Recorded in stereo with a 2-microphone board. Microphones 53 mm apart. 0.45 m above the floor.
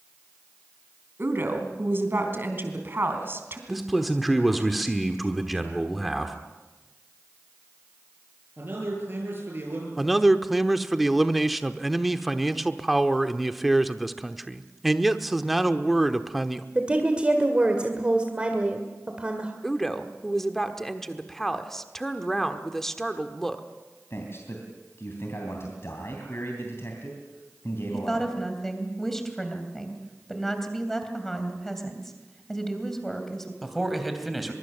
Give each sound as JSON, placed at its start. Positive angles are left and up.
{"t": 1.2, "sound": "a woman speaking", "side_deg": -45, "distance_m": 3.5}
{"t": 3.7, "sound": "a man speaking", "side_deg": 0, "distance_m": 1.3}
{"t": 8.6, "sound": "a man speaking", "side_deg": -40, "distance_m": 8.0}
{"t": 10.0, "sound": "a man speaking", "side_deg": 0, "distance_m": 0.9}
{"t": 16.8, "sound": "a woman speaking", "side_deg": -20, "distance_m": 2.0}
{"t": 19.6, "sound": "a woman speaking", "side_deg": 5, "distance_m": 1.3}
{"t": 24.1, "sound": "a man speaking", "side_deg": 50, "distance_m": 3.0}
{"t": 27.9, "sound": "a woman speaking", "side_deg": 5, "distance_m": 3.0}
{"t": 33.6, "sound": "a man speaking", "side_deg": 0, "distance_m": 3.0}